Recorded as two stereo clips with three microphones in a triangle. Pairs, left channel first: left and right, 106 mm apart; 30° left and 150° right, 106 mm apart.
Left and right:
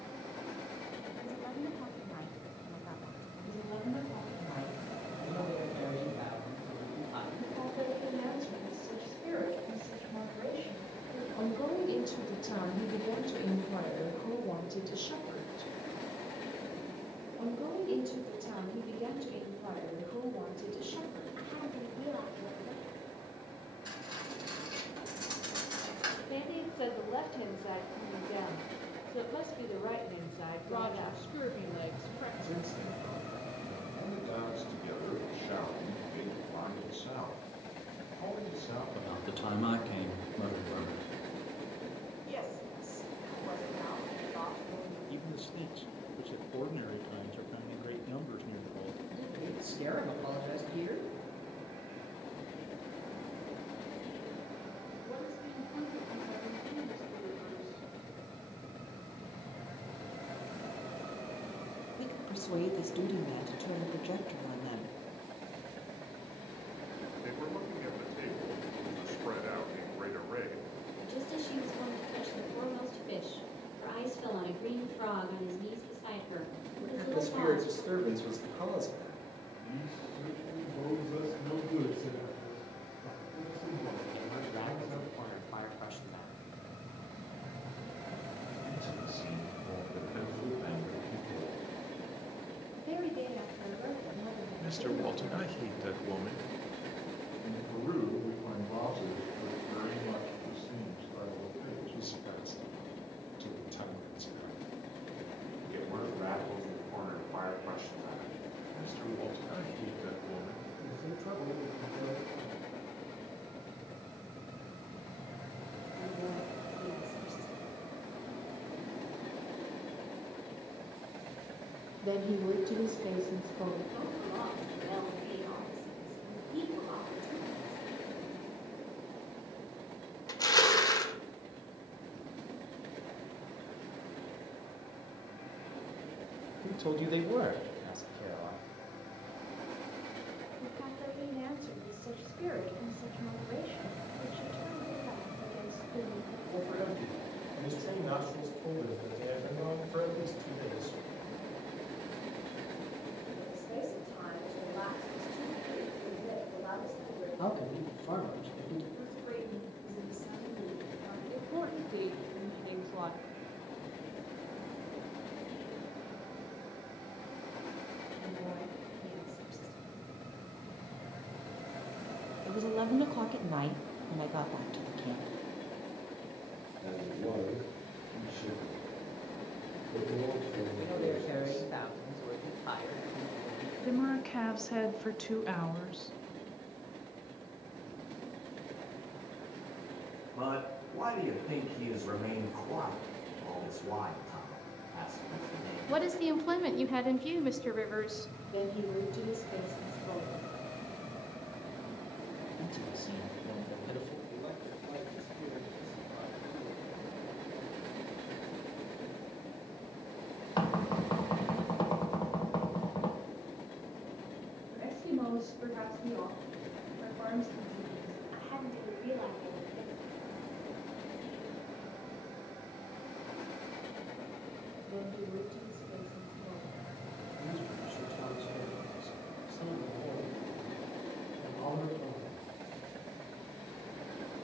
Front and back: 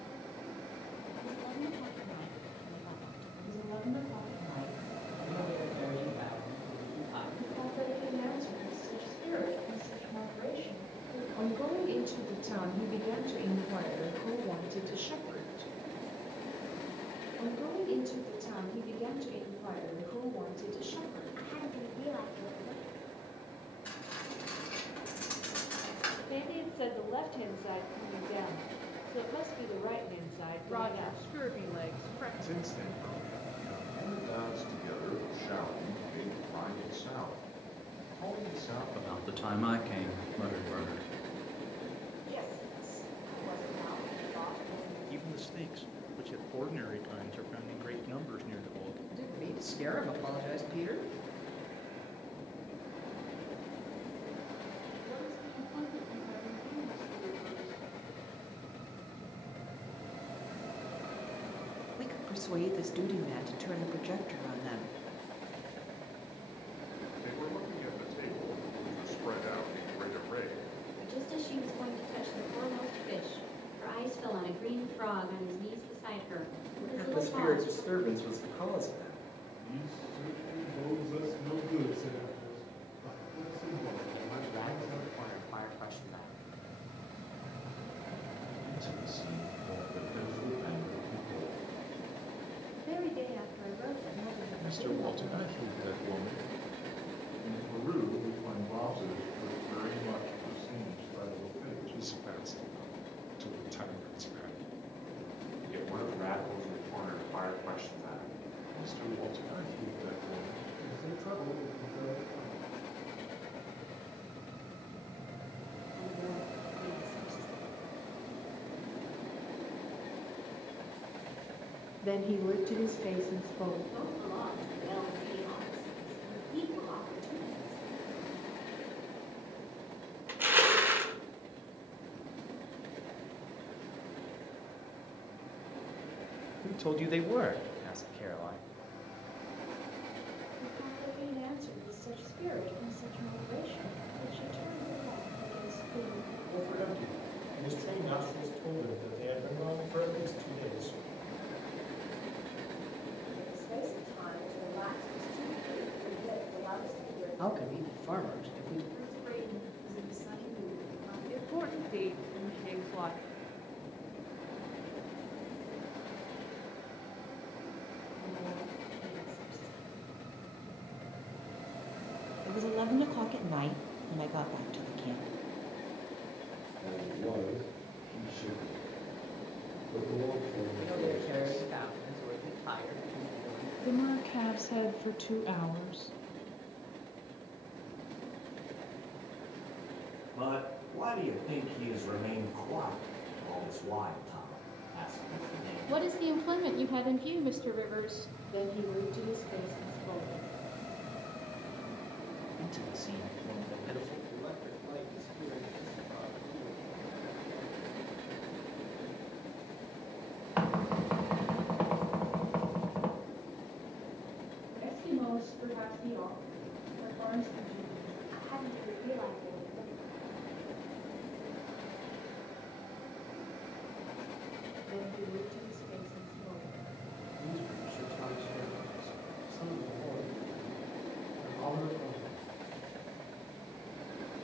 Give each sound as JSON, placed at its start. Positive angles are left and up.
{"t": 1.2, "sound": "a woman speaking", "azimuth_deg": 30, "distance_m": 0.8}
{"t": 3.4, "sound": "a woman speaking", "azimuth_deg": 160, "distance_m": 3.0}
{"t": 5.2, "sound": "a man speaking", "azimuth_deg": -120, "distance_m": 1.8}
{"t": 7.3, "sound": "a woman speaking", "azimuth_deg": -40, "distance_m": 2.5}
{"t": 11.3, "sound": "a woman speaking", "azimuth_deg": 140, "distance_m": 1.6}
{"t": 17.4, "sound": "a woman speaking", "azimuth_deg": -55, "distance_m": 2.5}
{"t": 21.4, "sound": "a woman speaking", "azimuth_deg": -40, "distance_m": 1.6}
{"t": 23.9, "sound": "cutlery clinking", "azimuth_deg": -45, "distance_m": 1.9}
{"t": 26.3, "sound": "a woman speaking", "azimuth_deg": 60, "distance_m": 1.1}
{"t": 30.7, "sound": "a woman speaking", "azimuth_deg": 100, "distance_m": 0.5}
{"t": 32.4, "sound": "a man speaking", "azimuth_deg": -60, "distance_m": 1.1}
{"t": 34.0, "sound": "a man speaking", "azimuth_deg": 85, "distance_m": 1.6}
{"t": 39.0, "sound": "a man speaking", "azimuth_deg": 110, "distance_m": 1.1}
{"t": 42.3, "sound": "a woman speaking", "azimuth_deg": 175, "distance_m": 3.5}
{"t": 45.1, "sound": "a man speaking", "azimuth_deg": 120, "distance_m": 0.6}
{"t": 49.1, "sound": "a man speaking", "azimuth_deg": -60, "distance_m": 1.0}
{"t": 55.0, "sound": "a woman speaking", "azimuth_deg": 155, "distance_m": 2.5}
{"t": 62.0, "sound": "a woman speaking", "azimuth_deg": 115, "distance_m": 0.9}
{"t": 67.2, "sound": "a man speaking", "azimuth_deg": -25, "distance_m": 1.0}
{"t": 71.0, "sound": "a woman speaking", "azimuth_deg": 110, "distance_m": 2.0}
{"t": 76.8, "sound": "a man speaking", "azimuth_deg": -35, "distance_m": 1.4}
{"t": 79.6, "sound": "a man speaking", "azimuth_deg": 130, "distance_m": 2.0}
{"t": 84.0, "sound": "a man speaking", "azimuth_deg": 70, "distance_m": 1.1}
{"t": 88.6, "sound": "a man speaking", "azimuth_deg": 165, "distance_m": 1.8}
{"t": 92.8, "sound": "a woman speaking", "azimuth_deg": -80, "distance_m": 1.6}
{"t": 94.6, "sound": "a man speaking", "azimuth_deg": 180, "distance_m": 0.7}
{"t": 97.4, "sound": "a man speaking", "azimuth_deg": 140, "distance_m": 2.5}
{"t": 101.9, "sound": "a man speaking", "azimuth_deg": 120, "distance_m": 1.3}
{"t": 105.6, "sound": "a man speaking", "azimuth_deg": -50, "distance_m": 2.5}
{"t": 108.7, "sound": "a man speaking", "azimuth_deg": 165, "distance_m": 1.3}
{"t": 110.8, "sound": "a man speaking", "azimuth_deg": -95, "distance_m": 1.7}
{"t": 116.0, "sound": "a woman speaking", "azimuth_deg": 150, "distance_m": 3.0}
{"t": 122.0, "sound": "a woman speaking", "azimuth_deg": -45, "distance_m": 1.2}
{"t": 123.9, "sound": "a woman speaking", "azimuth_deg": -65, "distance_m": 3.0}
{"t": 130.3, "sound": "crushing", "azimuth_deg": 140, "distance_m": 0.7}
{"t": 136.6, "sound": "a man speaking", "azimuth_deg": -50, "distance_m": 0.8}
{"t": 140.6, "sound": "a woman speaking", "azimuth_deg": -165, "distance_m": 1.2}
{"t": 146.5, "sound": "a man speaking", "azimuth_deg": -135, "distance_m": 2.5}
{"t": 153.4, "sound": "a woman speaking", "azimuth_deg": 175, "distance_m": 3.0}
{"t": 157.4, "sound": "a man speaking", "azimuth_deg": 120, "distance_m": 1.2}
{"t": 158.9, "sound": "a woman speaking", "azimuth_deg": 130, "distance_m": 3.0}
{"t": 161.3, "sound": "a woman speaking", "azimuth_deg": -45, "distance_m": 0.8}
{"t": 168.2, "sound": "a woman speaking", "azimuth_deg": -10, "distance_m": 1.6}
{"t": 172.5, "sound": "a woman speaking", "azimuth_deg": -130, "distance_m": 0.8}
{"t": 176.8, "sound": "a man speaking", "azimuth_deg": -95, "distance_m": 1.9}
{"t": 180.8, "sound": "a man speaking", "azimuth_deg": 150, "distance_m": 1.3}
{"t": 183.8, "sound": "a woman speaking", "azimuth_deg": 5, "distance_m": 0.6}
{"t": 190.3, "sound": "a man speaking", "azimuth_deg": -150, "distance_m": 1.5}
{"t": 195.9, "sound": "a woman speaking", "azimuth_deg": 180, "distance_m": 0.7}
{"t": 198.5, "sound": "a woman speaking", "azimuth_deg": 65, "distance_m": 1.0}
{"t": 202.6, "sound": "a man speaking", "azimuth_deg": 125, "distance_m": 1.0}
{"t": 204.3, "sound": "a man speaking", "azimuth_deg": -85, "distance_m": 2.0}
{"t": 210.6, "sound": "knocking", "azimuth_deg": 135, "distance_m": 0.8}
{"t": 214.7, "sound": "a woman speaking", "azimuth_deg": -150, "distance_m": 1.4}
{"t": 218.3, "sound": "a woman speaking", "azimuth_deg": -95, "distance_m": 1.4}
{"t": 224.9, "sound": "a woman speaking", "azimuth_deg": -55, "distance_m": 1.4}
{"t": 227.4, "sound": "a man speaking", "azimuth_deg": 105, "distance_m": 2.5}